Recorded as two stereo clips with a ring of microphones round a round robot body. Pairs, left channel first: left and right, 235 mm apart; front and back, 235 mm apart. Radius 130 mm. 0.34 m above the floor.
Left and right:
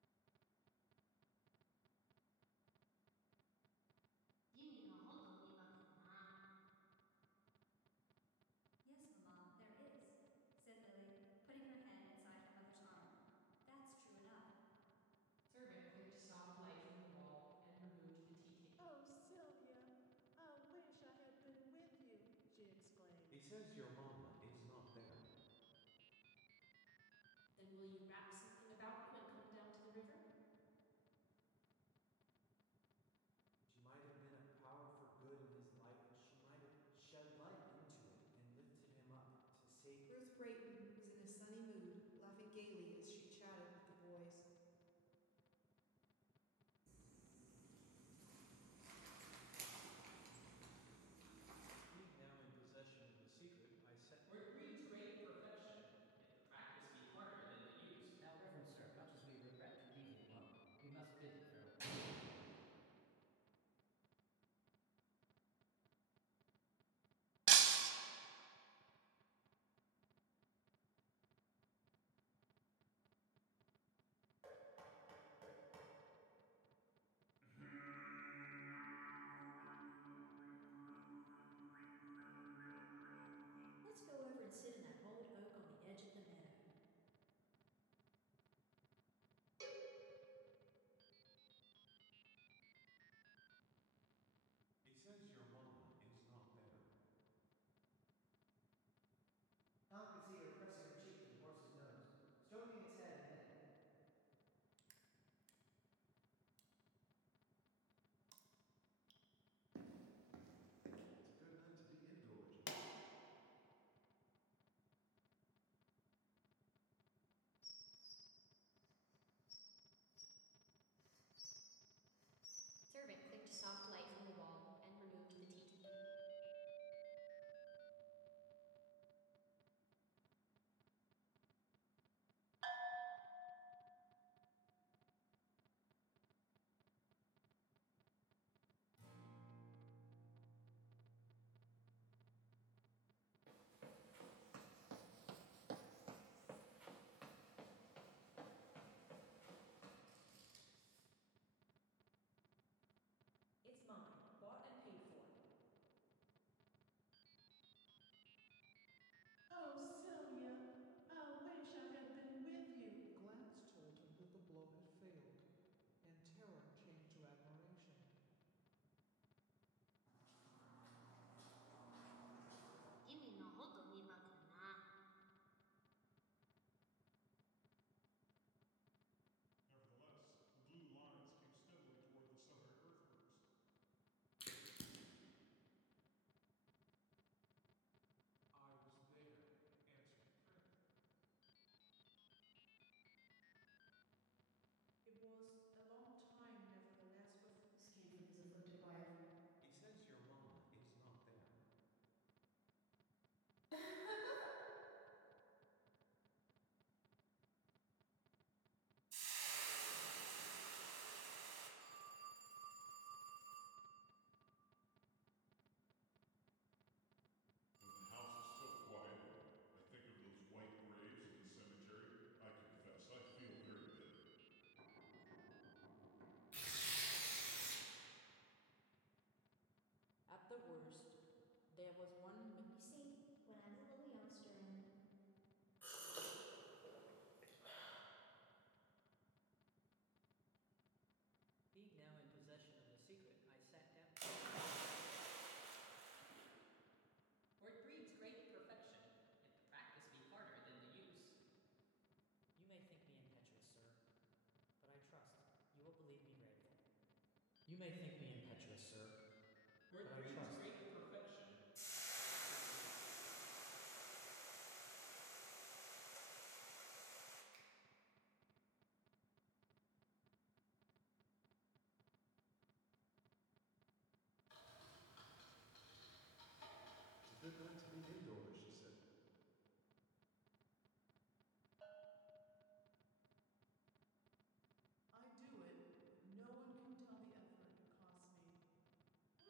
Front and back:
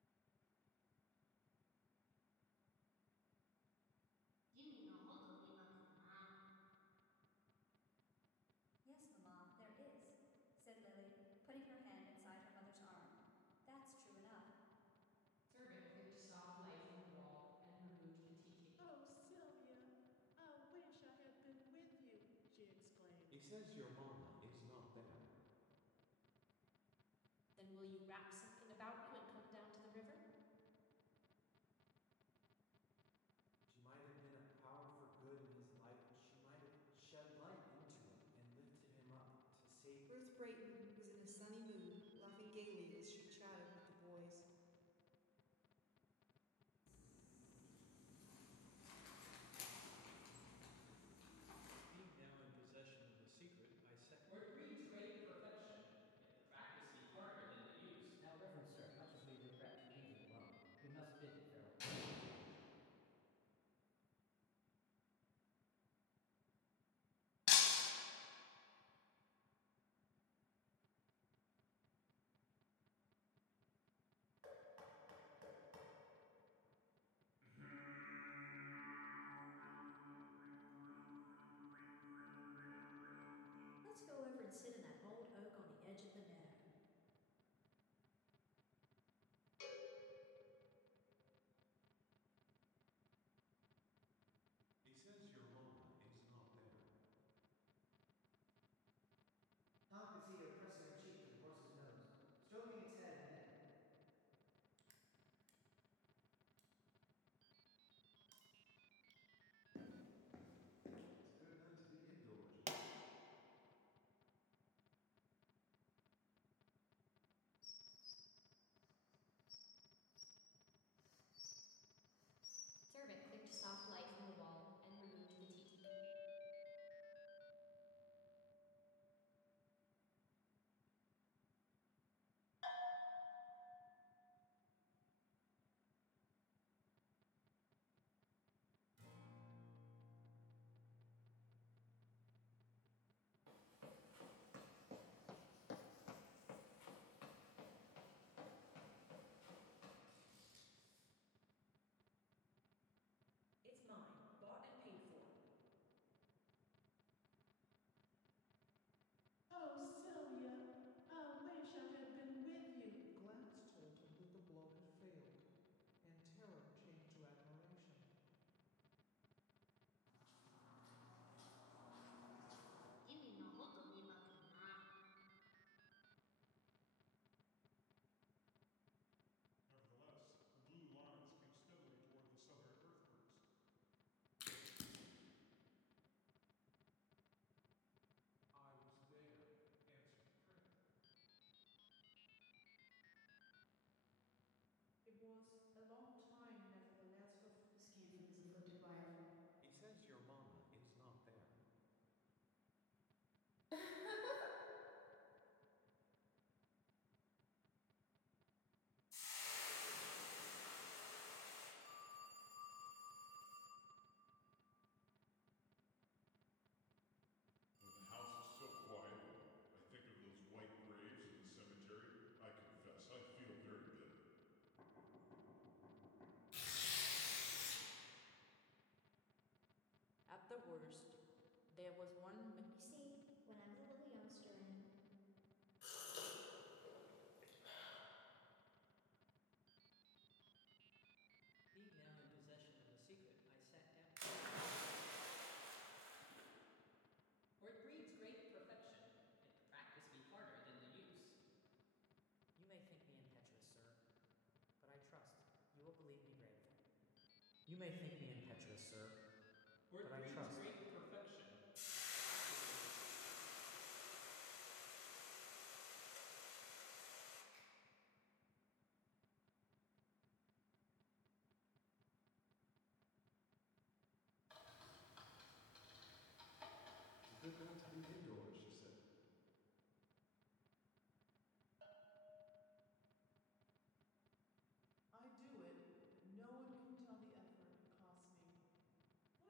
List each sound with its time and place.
4.5 s a woman speaking: 165° right, 2 m
8.8 s a woman speaking: 75° left, 2 m
15.5 s a woman speaking: 135° right, 2 m
18.8 s a woman speaking: 20° left, 1.1 m
23.3 s a man speaking: 155° left, 0.9 m
27.6 s a woman speaking: 85° left, 1.9 m
33.7 s a man speaking: 40° left, 1.4 m
40.1 s a woman speaking: 130° left, 1.1 m
46.9 s crumpling: 35° right, 2.5 m
51.9 s a man speaking: 155° left, 1.2 m
54.3 s a man speaking: 125° right, 3.5 m
58.2 s a man speaking: 50° right, 2 m
61.8 s an explosion: 10° right, 2.5 m
67.5 s breaking glass: 50° right, 0.7 m
74.4 s knocking: 155° right, 1.9 m
77.4 s singing: straight behind, 2.5 m
83.8 s a woman speaking: 90° right, 1.1 m
89.6 s a cowbell: 15° right, 1.6 m
94.8 s a man speaking: 170° right, 1.6 m
99.9 s a man speaking: 170° left, 2 m
104.8 s crushing: 130° right, 0.6 m
109.8 s footsteps: 130° right, 1.1 m; by 111.1 s 65° right, 1.7 m
111.2 s a man speaking: 80° right, 2.5 m
112.7 s a pop: 125° left, 0.8 m
117.6 s dishes clattering: 25° left, 3.5 m
122.9 s a woman speaking: 55° right, 1.3 m
125.8 s a clink: 25° left, 1.2 m
132.6 s a bell: 65° right, 1.0 m
139.0 s a guitar: 160° left, 2.5 m
143.5 s running footsteps: 150° right, 1.6 m; by 150.0 s 10° left, 3.5 m
150.1 s scissors: 120° right, 2.0 m
153.6 s a woman speaking: 155° left, 1.5 m
159.5 s a woman speaking: 45° right, 2 m
163.1 s a woman speaking: 50° right, 0.9 m
170.1 s footsteps: 10° left, 2.5 m; by 172.9 s 5° left, 5 m
173.1 s a woman speaking: straight ahead, 1.2 m
179.7 s a man speaking: 35° left, 2.0 m
184.4 s a crack: 25° left, 1.1 m
188.5 s a woman speaking: 100° right, 3 m
195.1 s a woman speaking: 100° right, 1.9 m
197.7 s a woman speaking: 150° right, 3.5 m
199.6 s a man speaking: 100° left, 1.2 m
203.7 s a giggle: 70° left, 2.5 m
209.1 s frying: 75° right, 1.3 m
211.8 s a phone ringing: 130° right, 1.5 m
217.8 s a man speaking: 45° left, 2 m
224.8 s knocking: 75° right, 2 m
226.5 s tearing paper: 5° left, 3 m
230.3 s a woman speaking: 85° left, 0.9 m
232.7 s a woman speaking: 140° left, 1.0 m
235.8 s a gasp: 10° left, 1.9 m
241.7 s a man speaking: 15° right, 1.2 m
244.2 s a splash: 150° right, 1.2 m
247.6 s a man speaking: 45° right, 2 m
252.6 s a man speaking: 60° left, 1.0 m
257.7 s a man speaking: 120° left, 0.9 m
259.9 s a man speaking: 55° left, 2.5 m
261.8 s frying: 15° left, 1.1 m
267.5 s a finger snap: 110° right, 2.5 m
274.5 s a bird: 95° left, 2.5 m
277.2 s a man speaking: 35° right, 1.5 m
281.8 s a bell: straight behind, 1.1 m
285.1 s a woman speaking: 90° right, 1.7 m